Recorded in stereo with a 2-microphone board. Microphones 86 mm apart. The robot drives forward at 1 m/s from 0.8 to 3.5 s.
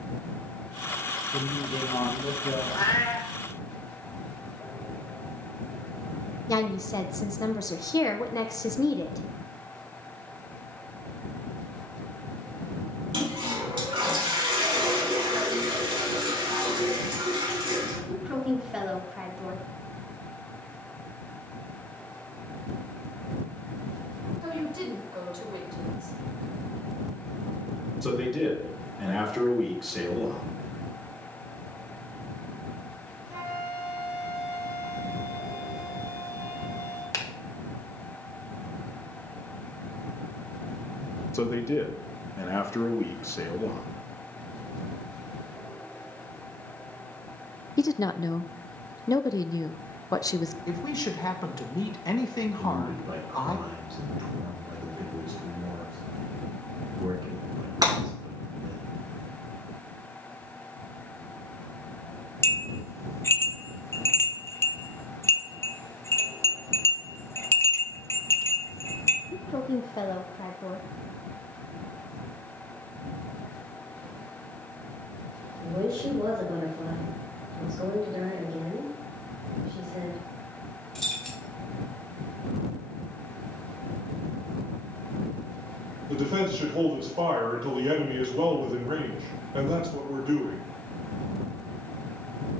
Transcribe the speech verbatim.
Now you said since numbers are here, what next is needed? You poking fellow, cried Borg. So you didn't go to Winton's? So they did, and after a week sailed off. So they did, and after a week sailed on. He did not know. Nobody knew what she was. If we should happen to meet anything hard, by crimes and torn by the vigorous wars, working by disciplined men. You poking fellow, cried Borg. The way she was a butterfly was going to die again, she said. The defense should hold its fire until the enemy is well within range, and that's what we're doing.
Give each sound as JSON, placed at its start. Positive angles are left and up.
{"t": 1.3, "sound": "a woman speaking", "side_deg": 65, "distance_m": 1.0}
{"t": 2.7, "sound": "a cat meowing", "side_deg": 55, "distance_m": 1.9}
{"t": 6.5, "sound": "a woman speaking", "side_deg": 40, "distance_m": 0.7}
{"t": 13.1, "sound": "a toilet flushing", "side_deg": -75, "distance_m": 3.5}
{"t": 18.1, "sound": "a woman speaking", "side_deg": -10, "distance_m": 2.5}
{"t": 24.4, "sound": "a woman speaking", "side_deg": -70, "distance_m": 3.5}
{"t": 28.0, "sound": "a man speaking", "side_deg": -5, "distance_m": 3.5}
{"t": 33.3, "sound": "a flute", "side_deg": -40, "distance_m": 5.5}
{"t": 37.1, "sound": "a finger snap", "side_deg": 40, "distance_m": 1.3}
{"t": 41.3, "sound": "a man speaking", "side_deg": 30, "distance_m": 1.0}
{"t": 47.8, "sound": "a woman speaking", "side_deg": 40, "distance_m": 0.5}
{"t": 50.7, "sound": "a woman speaking", "side_deg": 50, "distance_m": 1.4}
{"t": 52.6, "sound": "a man speaking", "side_deg": -80, "distance_m": 4.0}
{"t": 57.8, "sound": "breaking glass", "side_deg": -50, "distance_m": 5.0}
{"t": 62.4, "sound": "a bell", "side_deg": 30, "distance_m": 0.6}
{"t": 69.3, "sound": "a woman speaking", "side_deg": 50, "distance_m": 0.6}
{"t": 75.6, "sound": "a woman speaking", "side_deg": -55, "distance_m": 3.5}
{"t": 81.0, "sound": "keys jangling", "side_deg": 5, "distance_m": 3.0}
{"t": 86.1, "sound": "a man speaking", "side_deg": -85, "distance_m": 5.0}